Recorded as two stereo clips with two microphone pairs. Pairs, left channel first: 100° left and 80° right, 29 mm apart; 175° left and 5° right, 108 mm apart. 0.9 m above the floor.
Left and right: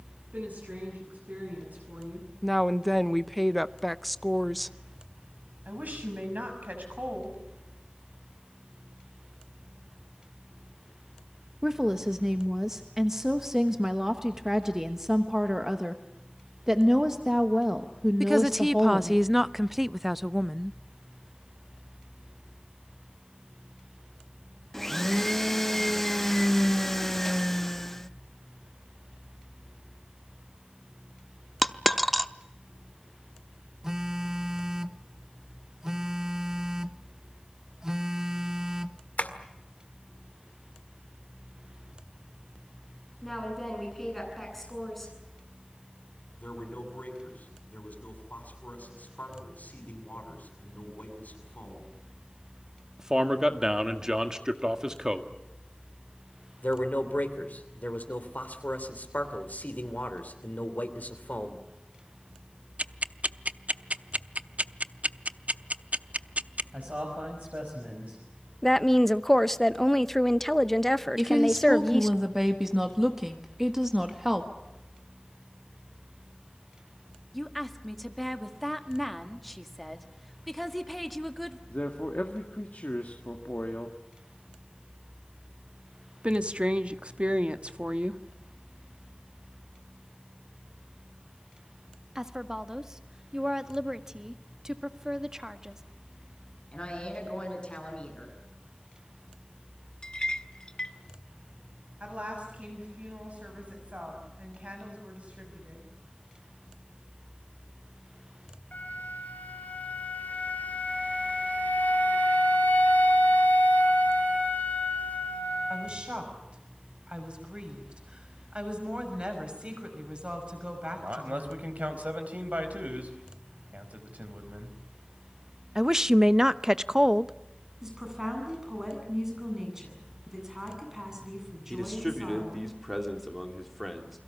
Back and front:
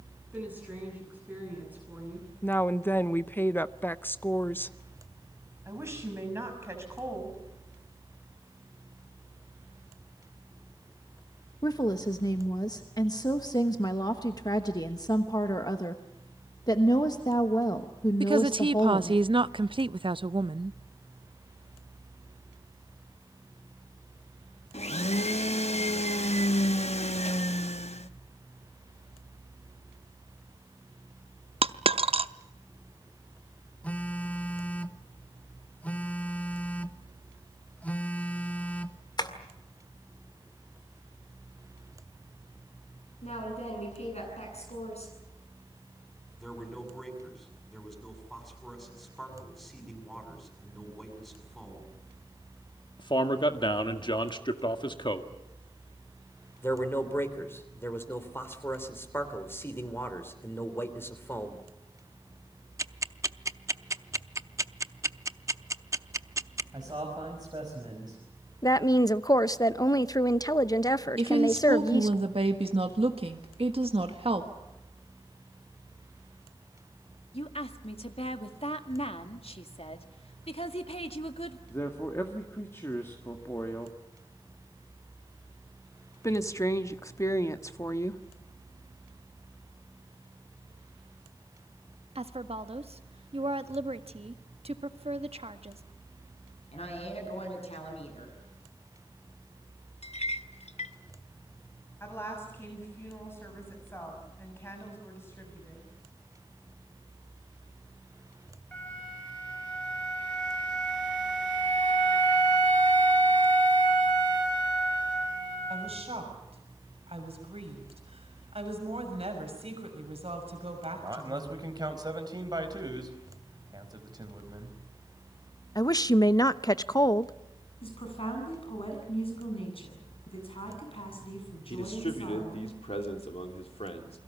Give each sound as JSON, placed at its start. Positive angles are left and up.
{"t": 0.3, "sound": "a woman speaking", "azimuth_deg": -75, "distance_m": 10.0}
{"t": 2.4, "sound": "a woman speaking", "azimuth_deg": -175, "distance_m": 0.7}
{"t": 5.7, "sound": "a woman speaking", "azimuth_deg": -70, "distance_m": 6.0}
{"t": 11.6, "sound": "a woman speaking", "azimuth_deg": -150, "distance_m": 1.2}
{"t": 18.2, "sound": "a woman speaking", "azimuth_deg": 5, "distance_m": 0.6}
{"t": 24.7, "sound": "a blender", "azimuth_deg": 180, "distance_m": 0.8}
{"t": 31.6, "sound": "a dropped coin", "azimuth_deg": 15, "distance_m": 0.7}
{"t": 33.8, "sound": "a phone buzzing", "azimuth_deg": -125, "distance_m": 1.0}
{"t": 39.2, "sound": "tapping", "azimuth_deg": 130, "distance_m": 1.9}
{"t": 43.2, "sound": "a woman speaking", "azimuth_deg": -175, "distance_m": 9.0}
{"t": 46.4, "sound": "a man speaking", "azimuth_deg": 90, "distance_m": 7.0}
{"t": 53.0, "sound": "a man speaking", "azimuth_deg": -145, "distance_m": 1.8}
{"t": 56.6, "sound": "a man speaking", "azimuth_deg": 110, "distance_m": 3.0}
{"t": 62.8, "sound": "ticking", "azimuth_deg": -60, "distance_m": 0.5}
{"t": 66.7, "sound": "a man speaking", "azimuth_deg": -55, "distance_m": 5.0}
{"t": 68.6, "sound": "a woman speaking", "azimuth_deg": 175, "distance_m": 0.8}
{"t": 71.2, "sound": "a woman speaking", "azimuth_deg": 0, "distance_m": 1.5}
{"t": 77.3, "sound": "a woman speaking", "azimuth_deg": -170, "distance_m": 2.0}
{"t": 81.7, "sound": "a man speaking", "azimuth_deg": 110, "distance_m": 1.8}
{"t": 86.2, "sound": "a woman speaking", "azimuth_deg": -125, "distance_m": 1.2}
{"t": 92.2, "sound": "a woman speaking", "azimuth_deg": -10, "distance_m": 1.5}
{"t": 96.7, "sound": "a woman speaking", "azimuth_deg": 160, "distance_m": 9.0}
{"t": 100.0, "sound": "a clink", "azimuth_deg": 165, "distance_m": 1.1}
{"t": 102.0, "sound": "a woman speaking", "azimuth_deg": -115, "distance_m": 7.0}
{"t": 108.7, "sound": "a flute", "azimuth_deg": 100, "distance_m": 8.0}
{"t": 115.7, "sound": "a woman speaking", "azimuth_deg": -30, "distance_m": 6.5}
{"t": 121.0, "sound": "a man speaking", "azimuth_deg": -55, "distance_m": 4.0}
{"t": 125.8, "sound": "a woman speaking", "azimuth_deg": -145, "distance_m": 0.7}
{"t": 127.8, "sound": "a woman speaking", "azimuth_deg": -150, "distance_m": 8.5}
{"t": 131.7, "sound": "a man speaking", "azimuth_deg": -165, "distance_m": 3.0}